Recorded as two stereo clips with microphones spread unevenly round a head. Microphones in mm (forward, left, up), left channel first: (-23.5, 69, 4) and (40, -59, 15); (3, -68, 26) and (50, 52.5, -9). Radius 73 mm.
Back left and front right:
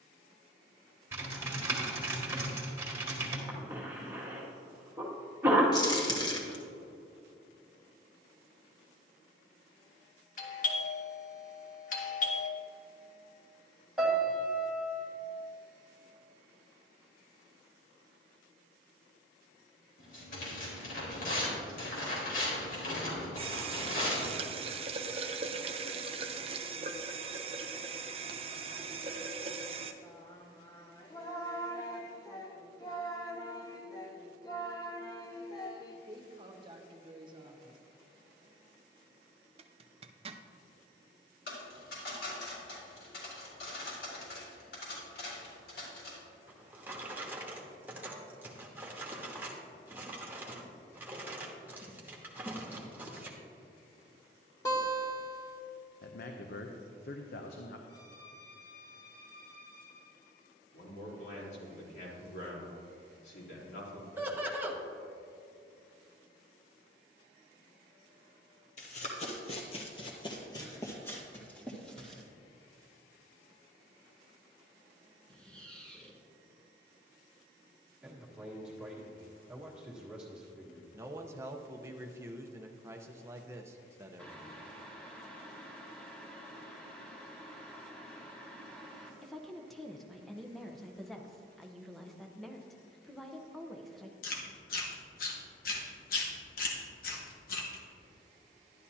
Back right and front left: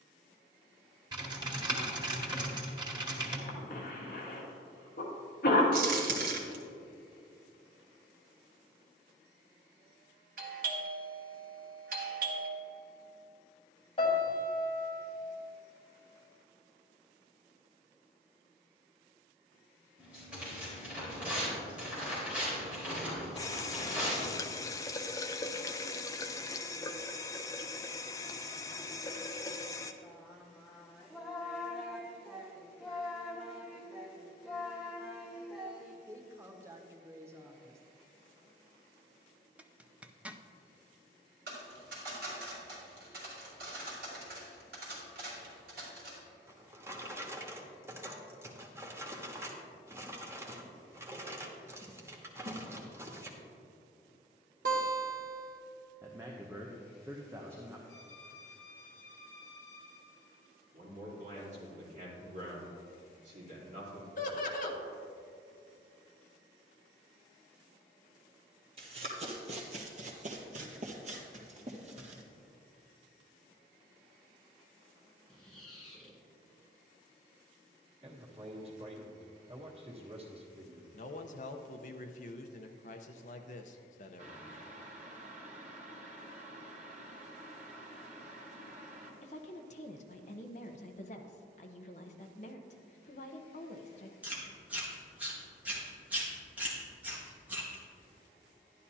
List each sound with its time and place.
1.1 s typing on a keyboard: 5° left, 1.8 m
3.5 s a cough: 140° right, 2 m
5.7 s a crack: 60° left, 1.6 m
10.4 s a doorbell: 85° left, 1.5 m
14.0 s a piano: 145° right, 2.5 m
20.0 s tearing paper: 155° left, 3.5 m
23.4 s a running tap: 85° right, 0.5 m
30.0 s singing: 175° left, 0.9 m
36.1 s a woman speaking: 5° right, 1.2 m
39.6 s a zipper: 20° right, 0.5 m
41.5 s a dropped coin: 105° left, 4 m
46.5 s a drawer: 15° right, 1.2 m
52.4 s a snare drum: 130° right, 3.5 m
54.6 s a guitar: 50° left, 1.9 m
56.0 s a man speaking: 140° left, 0.7 m
57.9 s a violin: 135° right, 2.5 m
60.7 s a man speaking: 110° left, 3.5 m
64.2 s laughter: 140° right, 1.4 m
68.8 s running footsteps: 125° left, 1.9 m; by 72.2 s 25° left, 2 m
75.3 s a squeak: 160° right, 1.5 m
78.0 s a man speaking: 20° left, 1.6 m
80.9 s a man speaking: 135° right, 0.8 m
84.2 s boiling: 35° left, 2 m
89.2 s a woman speaking: 155° right, 0.8 m
94.2 s chewing: 150° left, 1.5 m